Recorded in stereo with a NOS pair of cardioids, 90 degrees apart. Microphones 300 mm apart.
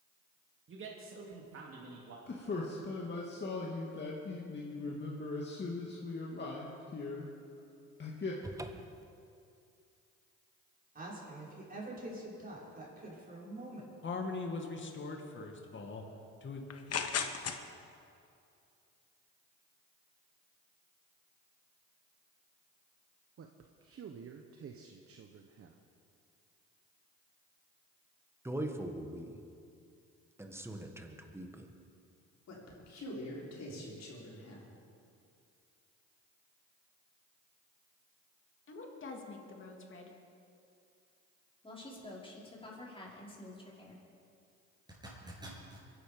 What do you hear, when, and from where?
0.7 s a man speaking: 45° right, 2.5 m; by 2.2 s 60° right, 3 m
2.3 s a man speaking: 40° left, 2 m
8.4 s a cupboard door: 10° right, 0.9 m
10.9 s a woman speaking: 30° right, 6 m
14.0 s a man speaking: 40° left, 2 m
16.7 s tearing paper: 55° left, 1.2 m
23.4 s a man speaking: 50° right, 1.2 m
28.4 s a man speaking: 10° right, 2.0 m
32.5 s a man speaking: 60° left, 5.5 m
38.7 s a woman speaking: 45° left, 3 m
41.6 s a woman speaking: 20° left, 5 m
44.9 s a zipper: 15° right, 6.5 m